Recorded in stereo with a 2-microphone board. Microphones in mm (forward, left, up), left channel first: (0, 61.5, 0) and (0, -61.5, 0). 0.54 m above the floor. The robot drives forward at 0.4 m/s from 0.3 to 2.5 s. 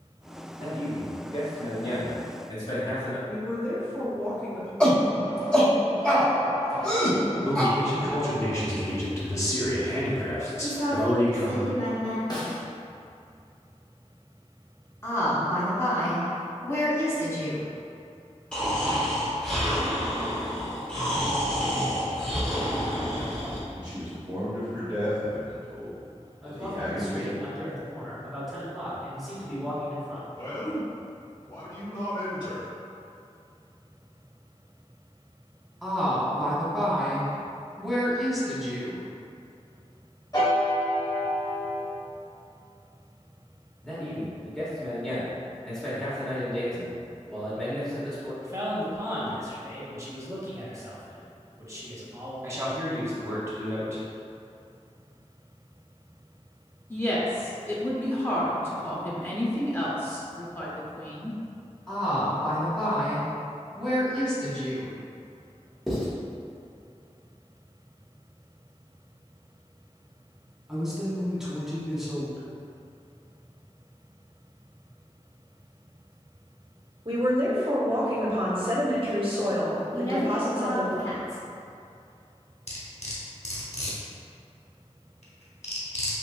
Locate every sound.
0.6 s a man speaking: 65° left (ahead or behind), 2.0 m; by 3.2 s 55° left (ahead or behind), 2.5 m
3.3 s a woman speaking: 15° left (ahead or behind), 0.7 m
4.8 s a shout: 10° left (ahead or behind), 1.8 m
7.4 s a man speaking: 25° left (ahead or behind), 0.7 m
10.6 s a woman speaking: 65° left (ahead or behind), 2.0 m
12.3 s a snare drum: 35° left (ahead or behind), 0.7 m
15.0 s a woman speaking: 20° left (ahead or behind), 0.8 m
18.5 s snoring: 5° left (ahead or behind), 1.5 m
23.7 s a man speaking: 40° right (ahead or behind), 1.1 m
26.4 s a man speaking: centre (ahead or behind), 1.3 m
30.4 s a man speaking: 35° left (ahead or behind), 1.5 m
35.8 s a woman speaking: centre (ahead or behind), 0.8 m
40.3 s a piano: 35° left (ahead or behind), 1.1 m
43.8 s a man speaking: 5° left (ahead or behind), 1.4 m
48.4 s a man speaking: 25° right (ahead or behind), 0.8 m
52.4 s a man speaking: 25° right (ahead or behind), 0.9 m
56.9 s a woman speaking: 20° left (ahead or behind), 0.6 m
61.9 s a woman speaking: 5° left (ahead or behind), 1.8 m
65.9 s writing: centre (ahead or behind), 1.2 m
70.7 s a man speaking: 5° right (ahead or behind), 0.9 m
77.0 s a woman speaking: 45° right (ahead or behind), 1.2 m
79.9 s a woman speaking: 25° left (ahead or behind), 1.0 m
82.7 s cutlery clinking: 60° left (ahead or behind), 0.8 m